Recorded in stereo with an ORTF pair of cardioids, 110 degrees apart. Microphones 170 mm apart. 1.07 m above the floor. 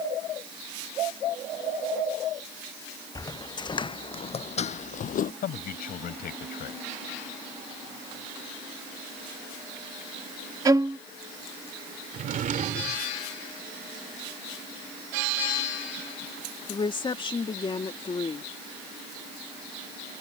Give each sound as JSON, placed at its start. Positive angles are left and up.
{"t": 3.1, "sound": "footsteps", "azimuth_deg": 25}
{"t": 5.4, "sound": "a man speaking", "azimuth_deg": 60}
{"t": 10.7, "sound": "a violin", "azimuth_deg": -20}
{"t": 12.1, "sound": "a drawer", "azimuth_deg": -50}
{"t": 16.7, "sound": "a woman speaking", "azimuth_deg": 30}